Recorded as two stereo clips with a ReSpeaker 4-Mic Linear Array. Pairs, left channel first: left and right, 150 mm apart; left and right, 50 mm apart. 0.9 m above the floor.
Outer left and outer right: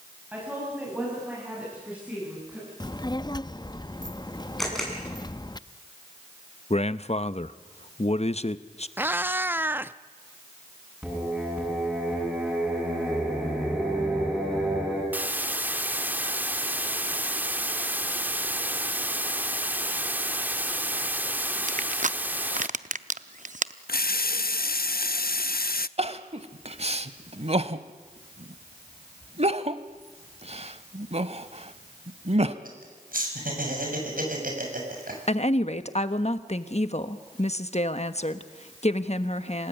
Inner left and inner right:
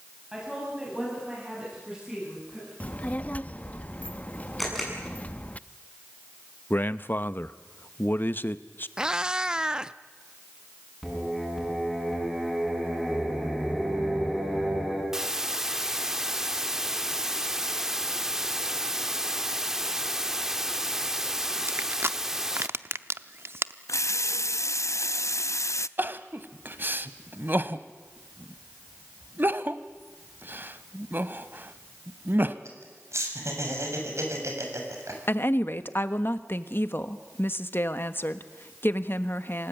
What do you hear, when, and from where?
0.3 s a woman speaking: 10° right (ahead or behind), 7 m
2.8 s a child speaking: 30° left (ahead or behind), 0.5 m
4.6 s a camera shutter: centre (ahead or behind), 7 m
6.7 s a man speaking: 45° left (ahead or behind), 0.7 m
9.0 s a cat meowing: 15° right (ahead or behind), 0.5 m
11.0 s singing: 10° right (ahead or behind), 8 m
15.1 s a hiss: 10° right (ahead or behind), 0.8 m
21.7 s crushing: 55° right (ahead or behind), 0.6 m
23.9 s a running tap: 85° left, 0.5 m
26.0 s crying: 45° right (ahead or behind), 0.9 m
32.6 s laughter: 70° right (ahead or behind), 7 m
35.3 s a woman speaking: 45° left (ahead or behind), 1.2 m